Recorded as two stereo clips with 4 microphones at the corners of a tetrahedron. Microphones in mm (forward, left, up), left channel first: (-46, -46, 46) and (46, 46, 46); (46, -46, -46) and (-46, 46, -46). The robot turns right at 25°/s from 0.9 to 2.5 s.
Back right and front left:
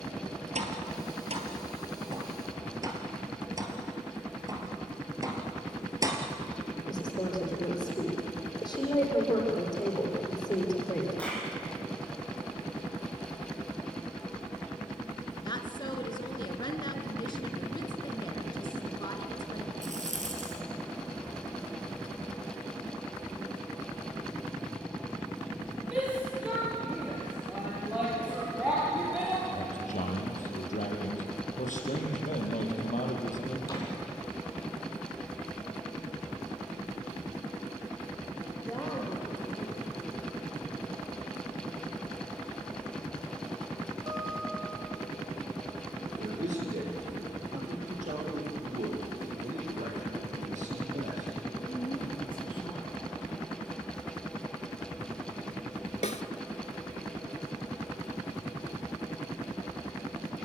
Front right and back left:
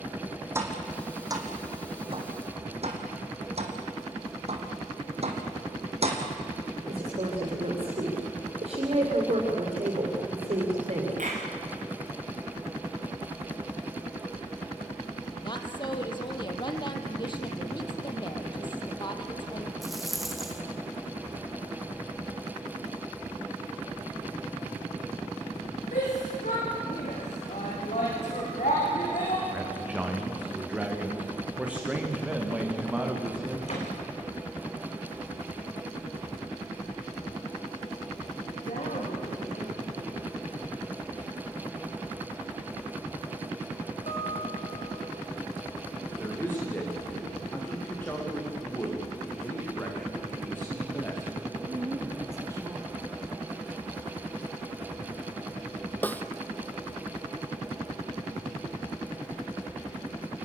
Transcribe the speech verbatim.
Missus Clinton did not speak. She laid her work on the table and seemed to think. Not so, it is only a rundown condition of the roots of the hair, just as the body is running. Perhaps giants or dragons or strange men might come out of this inn.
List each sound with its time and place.
0.6 s tapping: 65° left, 3 m; by 6.2 s 105° left, 3 m
6.9 s a woman speaking: 170° left, 6.5 m
11.2 s a clap: 145° left, 6 m
15.4 s a woman speaking: 90° right, 2.5 m
19.8 s a rattle: 45° left, 2.5 m
25.9 s a shout: 35° right, 4.5 m
29.5 s a man speaking: 145° right, 5 m
33.7 s a door slam: 75° right, 4.5 m
38.5 s a woman speaking: 60° right, 5.5 m
44.1 s a guitar: 15° right, 6 m
46.1 s a man speaking: 30° left, 6.5 m
51.6 s a woman speaking: 170° right, 2.5 m
56.0 s a snare drum: 120° right, 1.0 m